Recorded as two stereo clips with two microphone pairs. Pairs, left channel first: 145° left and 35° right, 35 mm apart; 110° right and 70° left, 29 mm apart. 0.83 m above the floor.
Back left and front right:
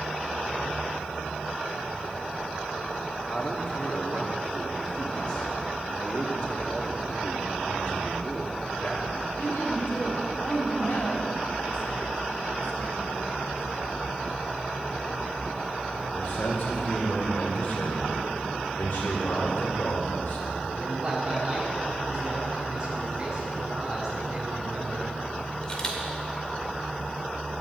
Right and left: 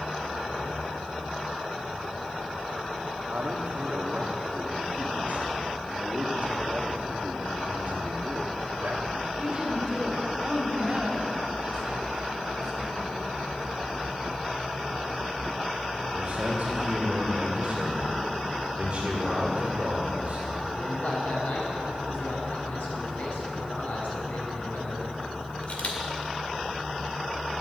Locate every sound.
3.3 s a man speaking: 95° left, 1.8 m
9.4 s a woman speaking: 140° left, 3.5 m
16.1 s a man speaking: 130° left, 2.5 m
20.7 s a man speaking: 105° right, 4.5 m
25.6 s a camera shutter: 150° right, 1.9 m